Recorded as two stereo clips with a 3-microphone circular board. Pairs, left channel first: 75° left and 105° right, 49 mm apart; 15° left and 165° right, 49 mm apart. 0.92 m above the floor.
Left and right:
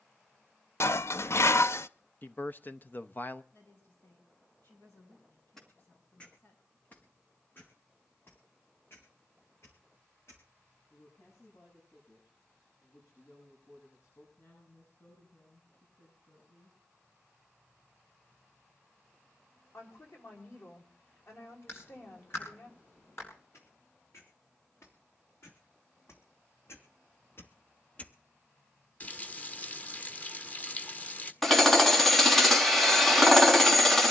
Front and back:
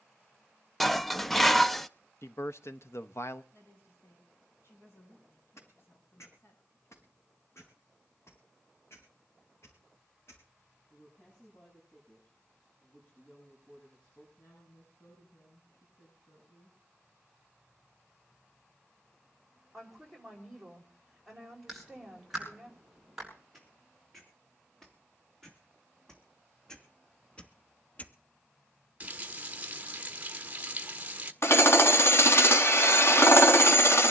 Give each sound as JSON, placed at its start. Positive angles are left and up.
{"t": 0.8, "sound": "dishes clattering", "azimuth_deg": 105, "distance_m": 0.5}
{"t": 2.2, "sound": "a man speaking", "azimuth_deg": 25, "distance_m": 1.0}
{"t": 3.5, "sound": "a woman speaking", "azimuth_deg": 45, "distance_m": 10.0}
{"t": 5.6, "sound": "footsteps", "azimuth_deg": 0, "distance_m": 2.5}
{"t": 10.9, "sound": "a woman speaking", "azimuth_deg": 75, "distance_m": 8.0}
{"t": 14.4, "sound": "a woman speaking", "azimuth_deg": 30, "distance_m": 9.5}
{"t": 19.7, "sound": "a woman speaking", "azimuth_deg": 110, "distance_m": 5.0}
{"t": 21.7, "sound": "a clap", "azimuth_deg": 110, "distance_m": 8.0}
{"t": 23.5, "sound": "footsteps", "azimuth_deg": 100, "distance_m": 5.5}
{"t": 29.0, "sound": "a running tap", "azimuth_deg": 135, "distance_m": 1.2}
{"t": 31.4, "sound": "hammering", "azimuth_deg": -10, "distance_m": 1.7}